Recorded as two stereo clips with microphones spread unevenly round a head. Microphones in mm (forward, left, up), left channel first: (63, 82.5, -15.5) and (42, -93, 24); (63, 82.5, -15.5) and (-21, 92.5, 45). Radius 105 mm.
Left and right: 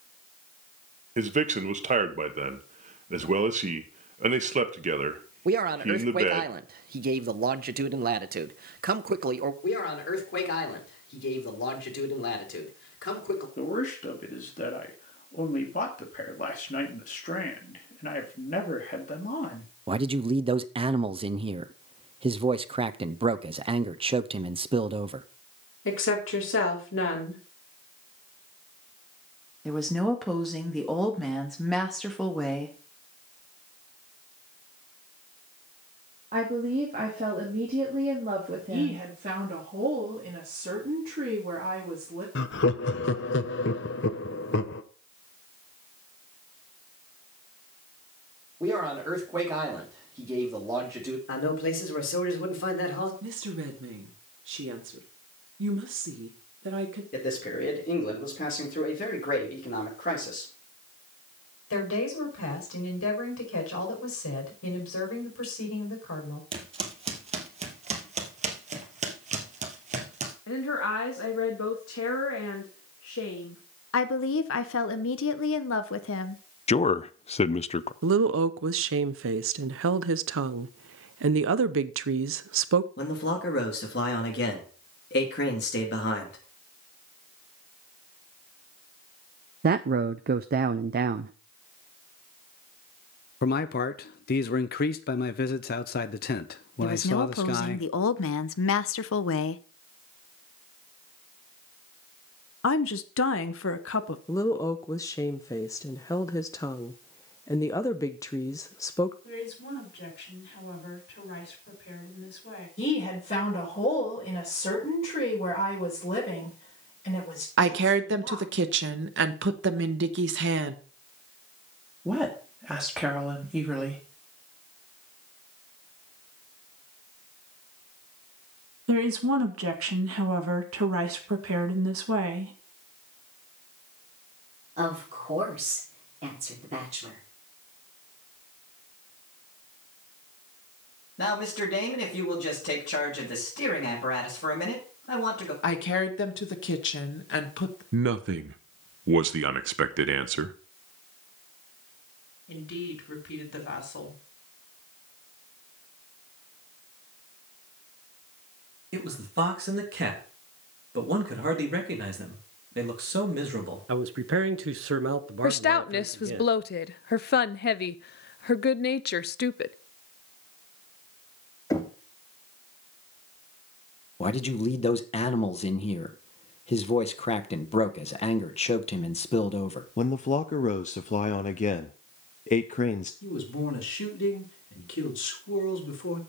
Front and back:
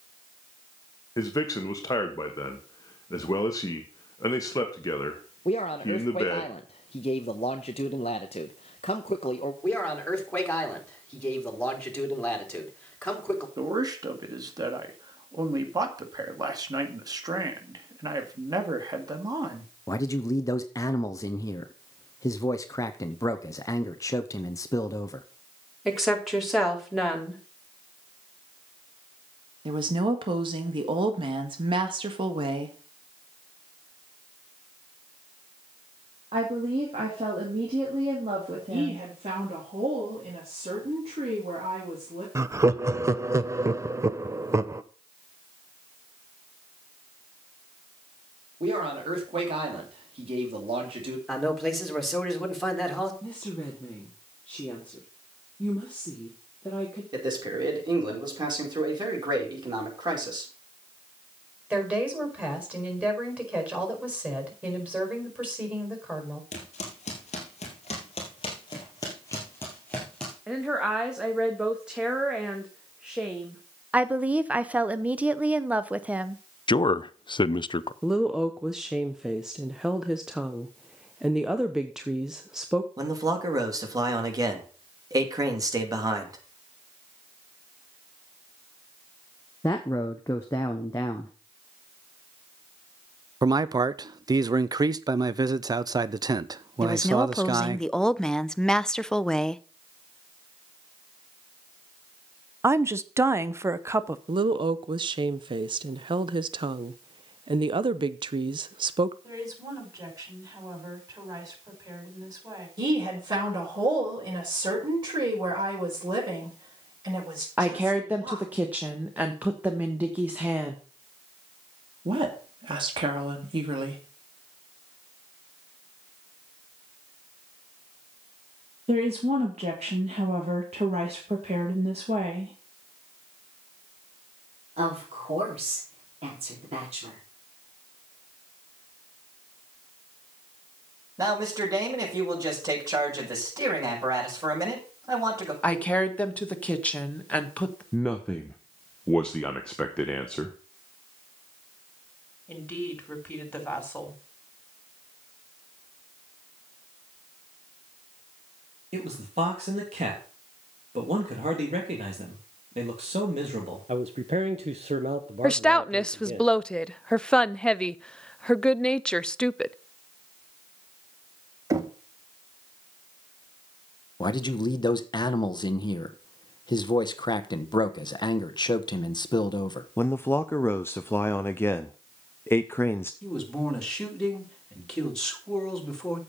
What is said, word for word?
His vixen was tired by then, as well as he, and they slept together. We are on Earthquake Island. He gave the longitude and latitude. Come quickly, or we are on Earthquake Island. He gave the longitude and latitude. Come quickly. The worst of it is that I only bought the pair last night in the Strand, and I have never had them on. Why did you lead those animals in here? His voice cracked and broke as anger choked him and spilled over. Except yourself, none. There was no opposing the old man's masterful way. I believe I fell immediately in love with him. He had found a hole in a certain tree where I was living. We are on Earthquake Island. He gave the longitude. I know places where soldiers wouldn't find that hole. Mister Redmayne, she answered, you must see that I could... At this period, England was passing through a very grave economic crisis. Their days were passed in endeavoring to catch all that was said, in observing the proceeding of the cardinal. And in her eyes I read both terror and shame. I believe I fell immediately in love with him. Sure, said Mister Car- Little Oak was shamefaced and held his tongue, and the other big trees spoke. When the flock arose to fly on again, eight cranes stayed behind. That road goes down and down. For my part, these were increased by my visits outside the tent. When there was I saw no opposing the, sky, the old man's masterful way. I'm just dying for a cup of... Little Oak was shamefaced and held his tongue, and the other big trees spoke... There is one objection, however, to rice prepared in this way. He had found a hole in a certain tree where I was living, and it was... I carried them to the kitchen and put them in Dickie's hand. What? Asked Carolyn eagerly. There is one objection, however, to rice prepared in this way. Of course, answered the bachelor. Now, Mister Damon, if you will just take charge of the steering apparatus for a minute, I want to go... I carried them to the kitchen and put... Nothing, was the unexpected answer. Indeed, repeated the vassal. It was the fox and the cat, but one could hardly recognize them. They looked so miserable. I was preparing to surmount the bar. Her stoutness was bloated, her fun heavy, her good nature stupid. Why did you lead those animals in here? His voice cracked and broke as anger choked him and spilled over. When the flock arose to fly on again, eight cranes. He was born a shooting and killed squirrels before...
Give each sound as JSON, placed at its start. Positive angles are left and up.
{"t": 1.2, "sound": "a man speaking", "azimuth_deg": -45, "distance_m": 1.4}
{"t": 5.5, "sound": "a man speaking", "azimuth_deg": -65, "distance_m": 0.8}
{"t": 9.6, "sound": "a man speaking", "azimuth_deg": 70, "distance_m": 4.0}
{"t": 13.6, "sound": "a man speaking", "azimuth_deg": 140, "distance_m": 2.0}
{"t": 19.9, "sound": "a man speaking", "azimuth_deg": -30, "distance_m": 0.7}
{"t": 25.9, "sound": "a woman speaking", "azimuth_deg": 85, "distance_m": 4.0}
{"t": 29.6, "sound": "a woman speaking", "azimuth_deg": 175, "distance_m": 1.6}
{"t": 36.3, "sound": "a woman speaking", "azimuth_deg": -155, "distance_m": 2.0}
{"t": 38.7, "sound": "a woman speaking", "azimuth_deg": -150, "distance_m": 3.0}
{"t": 42.4, "sound": "laughter", "azimuth_deg": 110, "distance_m": 1.1}
{"t": 48.6, "sound": "a man speaking", "azimuth_deg": -175, "distance_m": 2.5}
{"t": 51.3, "sound": "a man speaking", "azimuth_deg": 85, "distance_m": 4.0}
{"t": 53.2, "sound": "a woman speaking", "azimuth_deg": -90, "distance_m": 2.5}
{"t": 57.1, "sound": "a man speaking", "azimuth_deg": 135, "distance_m": 5.0}
{"t": 61.7, "sound": "a woman speaking", "azimuth_deg": 105, "distance_m": 5.0}
{"t": 66.5, "sound": "footsteps", "azimuth_deg": -55, "distance_m": 2.5}
{"t": 70.5, "sound": "a woman speaking", "azimuth_deg": 95, "distance_m": 1.7}
{"t": 73.9, "sound": "a woman speaking", "azimuth_deg": 95, "distance_m": 0.9}
{"t": 76.7, "sound": "a man speaking", "azimuth_deg": 25, "distance_m": 0.6}
{"t": 78.0, "sound": "a woman speaking", "azimuth_deg": -90, "distance_m": 0.8}
{"t": 83.0, "sound": "a man speaking", "azimuth_deg": 125, "distance_m": 2.5}
{"t": 89.6, "sound": "a man speaking", "azimuth_deg": -55, "distance_m": 0.6}
{"t": 93.4, "sound": "a man speaking", "azimuth_deg": 110, "distance_m": 0.5}
{"t": 96.8, "sound": "a woman speaking", "azimuth_deg": 85, "distance_m": 0.7}
{"t": 102.6, "sound": "a woman speaking", "azimuth_deg": 115, "distance_m": 0.8}
{"t": 104.3, "sound": "a woman speaking", "azimuth_deg": 160, "distance_m": 0.7}
{"t": 109.2, "sound": "a woman speaking", "azimuth_deg": 130, "distance_m": 6.5}
{"t": 112.8, "sound": "a woman speaking", "azimuth_deg": 140, "distance_m": 5.0}
{"t": 117.6, "sound": "a woman speaking", "azimuth_deg": -115, "distance_m": 1.0}
{"t": 122.0, "sound": "a woman speaking", "azimuth_deg": 180, "distance_m": 2.0}
{"t": 128.9, "sound": "a woman speaking", "azimuth_deg": -125, "distance_m": 1.8}
{"t": 134.8, "sound": "a woman speaking", "azimuth_deg": -160, "distance_m": 4.5}
{"t": 141.2, "sound": "a man speaking", "azimuth_deg": 125, "distance_m": 5.5}
{"t": 145.6, "sound": "a woman speaking", "azimuth_deg": 70, "distance_m": 1.5}
{"t": 147.9, "sound": "a man speaking", "azimuth_deg": -100, "distance_m": 0.7}
{"t": 152.5, "sound": "a woman speaking", "azimuth_deg": 65, "distance_m": 4.5}
{"t": 158.9, "sound": "a man speaking", "azimuth_deg": -145, "distance_m": 2.5}
{"t": 163.9, "sound": "a man speaking", "azimuth_deg": -135, "distance_m": 0.7}
{"t": 165.4, "sound": "a woman speaking", "azimuth_deg": 60, "distance_m": 0.6}
{"t": 171.7, "sound": "knocking", "azimuth_deg": 165, "distance_m": 0.9}
{"t": 174.2, "sound": "a man speaking", "azimuth_deg": 25, "distance_m": 1.1}
{"t": 180.0, "sound": "a man speaking", "azimuth_deg": 40, "distance_m": 0.6}
{"t": 183.2, "sound": "a man speaking", "azimuth_deg": 75, "distance_m": 4.0}